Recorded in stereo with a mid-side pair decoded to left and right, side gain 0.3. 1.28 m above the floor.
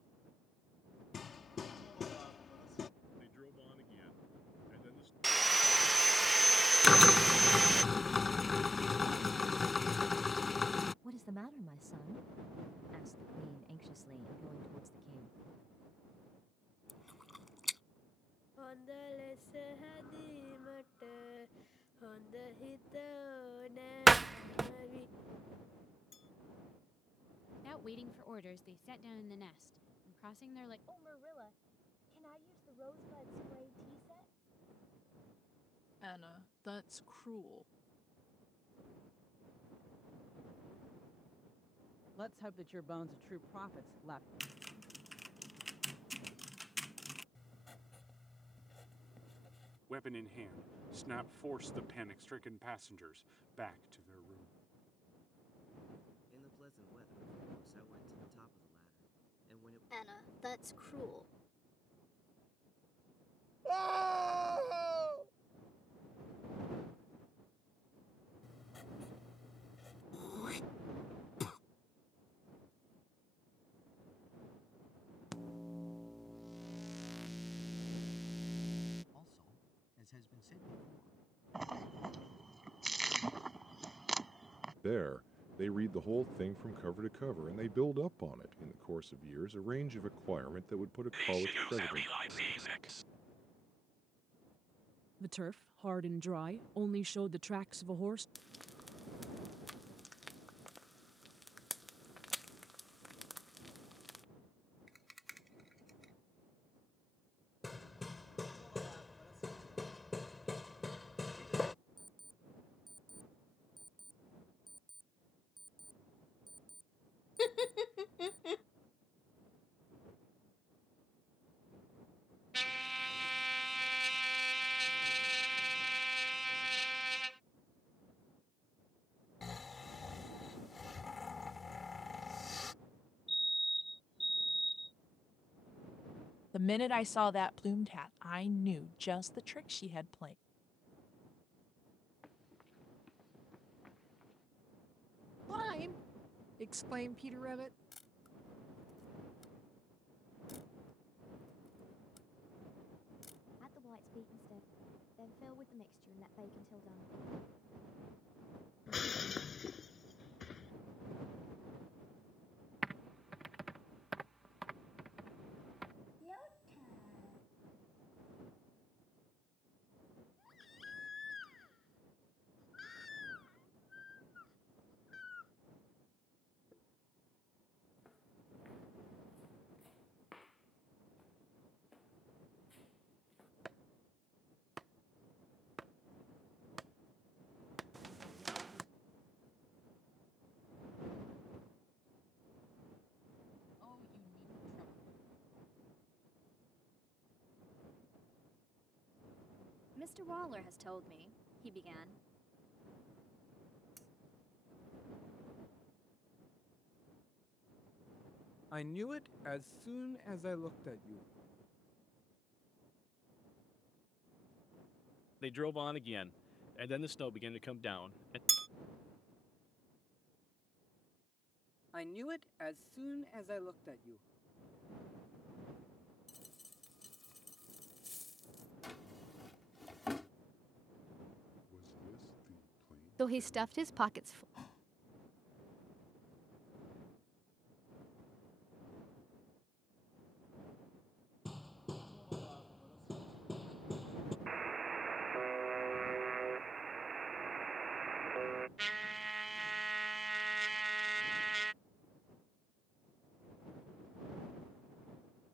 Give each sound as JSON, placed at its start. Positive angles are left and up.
{"t": 1.1, "sound": "hammering", "azimuth_deg": 65}
{"t": 3.2, "sound": "a man speaking", "azimuth_deg": 45}
{"t": 5.2, "sound": "sawing", "azimuth_deg": -20}
{"t": 6.8, "sound": "a drill", "azimuth_deg": 45}
{"t": 11.0, "sound": "a woman speaking", "azimuth_deg": -10}
{"t": 16.9, "sound": "chewing", "azimuth_deg": 20}
{"t": 18.6, "sound": "singing", "azimuth_deg": 65}
{"t": 24.1, "sound": "a door slam", "azimuth_deg": -30}
{"t": 26.1, "sound": "a bell", "azimuth_deg": 70}
{"t": 27.6, "sound": "a woman speaking", "azimuth_deg": 65}
{"t": 30.9, "sound": "a woman speaking", "azimuth_deg": 5}
{"t": 36.0, "sound": "a woman speaking", "azimuth_deg": 40}
{"t": 42.2, "sound": "a woman speaking", "azimuth_deg": 5}
{"t": 44.4, "sound": "typing on a keyboard", "azimuth_deg": 10}
{"t": 47.4, "sound": "writing", "azimuth_deg": 30}
{"t": 49.9, "sound": "a man speaking", "azimuth_deg": -25}
{"t": 56.3, "sound": "a man speaking", "azimuth_deg": 0}
{"t": 59.9, "sound": "a woman speaking", "azimuth_deg": 40}
{"t": 63.6, "sound": "a scream", "azimuth_deg": -30}
{"t": 68.4, "sound": "writing", "azimuth_deg": 45}
{"t": 70.1, "sound": "throat clearing", "azimuth_deg": 60}
{"t": 75.3, "sound": "a microwave", "azimuth_deg": 10}
{"t": 79.1, "sound": "a man speaking", "azimuth_deg": 65}
{"t": 81.5, "sound": "a splash", "azimuth_deg": -25}
{"t": 84.8, "sound": "a man speaking", "azimuth_deg": -35}
{"t": 91.1, "sound": "whispering", "azimuth_deg": -40}
{"t": 95.2, "sound": "a woman speaking", "azimuth_deg": -55}
{"t": 98.3, "sound": "frying", "azimuth_deg": 10}
{"t": 104.9, "sound": "a rattle", "azimuth_deg": -5}
{"t": 107.6, "sound": "hammering", "azimuth_deg": 35}
{"t": 112.0, "sound": "an alarm clock", "azimuth_deg": -15}
{"t": 117.4, "sound": "laughter", "azimuth_deg": 70}
{"t": 122.5, "sound": "a trumpet", "azimuth_deg": -5}
{"t": 129.4, "sound": "snoring", "azimuth_deg": 50}
{"t": 133.3, "sound": "a fire alarm", "azimuth_deg": 0}
{"t": 136.5, "sound": "a woman speaking", "azimuth_deg": 60}
{"t": 142.2, "sound": "running footsteps", "azimuth_deg": 25}
{"t": 145.5, "sound": "a woman speaking", "azimuth_deg": -35}
{"t": 147.9, "sound": "a camera shutter", "azimuth_deg": 45}
{"t": 153.6, "sound": "a woman speaking", "azimuth_deg": 70}
{"t": 158.9, "sound": "breaking glass", "azimuth_deg": 65}
{"t": 162.8, "sound": "typing on a keyboard", "azimuth_deg": -20}
{"t": 166.2, "sound": "a child speaking", "azimuth_deg": 15}
{"t": 170.4, "sound": "a baby crying", "azimuth_deg": 55}
{"t": 176.7, "sound": "footsteps", "azimuth_deg": 25}
{"t": 183.7, "sound": "chopping", "azimuth_deg": -40}
{"t": 187.9, "sound": "a crack", "azimuth_deg": -35}
{"t": 193.8, "sound": "a woman speaking", "azimuth_deg": 65}
{"t": 199.9, "sound": "a woman speaking", "azimuth_deg": -30}
{"t": 204.0, "sound": "cutlery clinking", "azimuth_deg": -10}
{"t": 208.7, "sound": "a man speaking", "azimuth_deg": 35}
{"t": 215.4, "sound": "a man speaking", "azimuth_deg": 60}
{"t": 218.5, "sound": "a bell", "azimuth_deg": -40}
{"t": 221.9, "sound": "a man speaking", "azimuth_deg": 15}
{"t": 226.3, "sound": "a dropped coin", "azimuth_deg": 25}
{"t": 228.8, "sound": "a drawer", "azimuth_deg": 25}
{"t": 231.7, "sound": "a man speaking", "azimuth_deg": 70}
{"t": 233.2, "sound": "a woman speaking", "azimuth_deg": -50}
{"t": 234.5, "sound": "a thud", "azimuth_deg": 65}
{"t": 241.4, "sound": "hammering", "azimuth_deg": 15}
{"t": 244.5, "sound": "a buzzer", "azimuth_deg": -50}
{"t": 248.8, "sound": "a trumpet", "azimuth_deg": -25}